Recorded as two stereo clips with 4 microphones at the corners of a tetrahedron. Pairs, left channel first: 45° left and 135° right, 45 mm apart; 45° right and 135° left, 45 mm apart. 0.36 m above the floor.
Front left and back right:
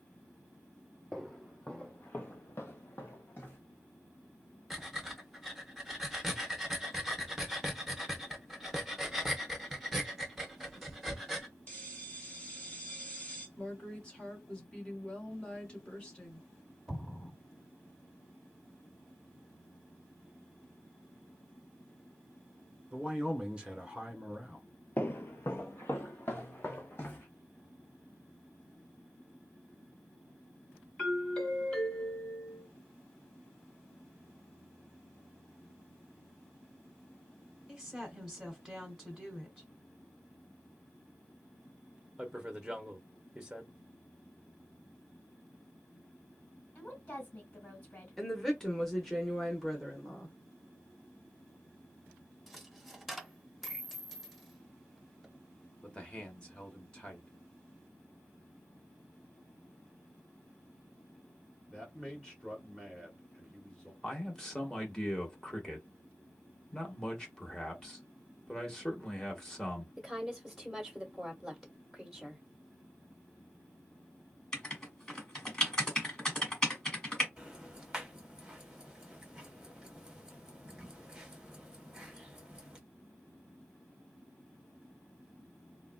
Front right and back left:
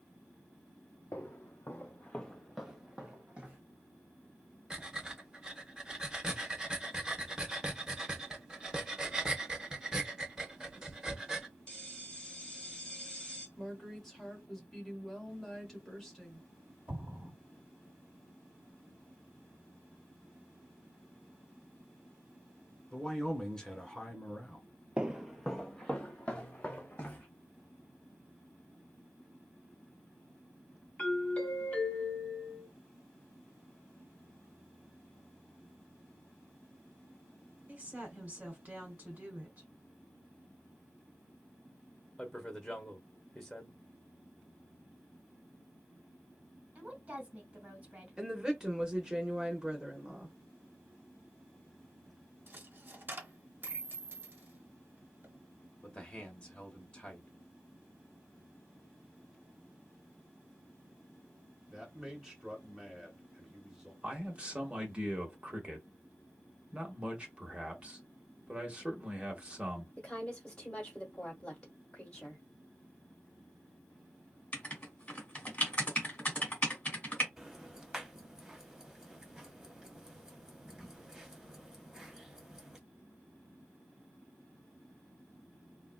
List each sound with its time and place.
1.1 s footsteps: 45° right, 0.8 m; by 3.6 s 75° left, 1.1 m
4.7 s breathing: 150° left, 0.8 m
11.7 s a bell: 15° left, 1.8 m
13.6 s a woman speaking: 25° left, 1.2 m
16.9 s an explosion: 135° left, 1.2 m
22.9 s a man speaking: 105° right, 1.3 m
25.0 s footsteps: 70° left, 0.5 m; by 27.3 s 5° left, 1.5 m
31.0 s a doorbell: 15° right, 1.6 m
37.7 s a woman speaking: 125° left, 1.8 m
42.2 s a man speaking: 95° right, 0.8 m
46.8 s a woman speaking: 90° left, 1.8 m
48.2 s a woman speaking: 120° left, 0.8 m
52.5 s a dropped coin: 140° left, 0.6 m
55.8 s a man speaking: 5° right, 1.1 m
61.7 s a man speaking: 75° left, 1.5 m
64.0 s a man speaking: 110° left, 1.1 m
70.0 s a woman speaking: 50° right, 1.2 m
74.5 s writing: 25° right, 1.5 m
77.4 s ticking: 175° right, 1.1 m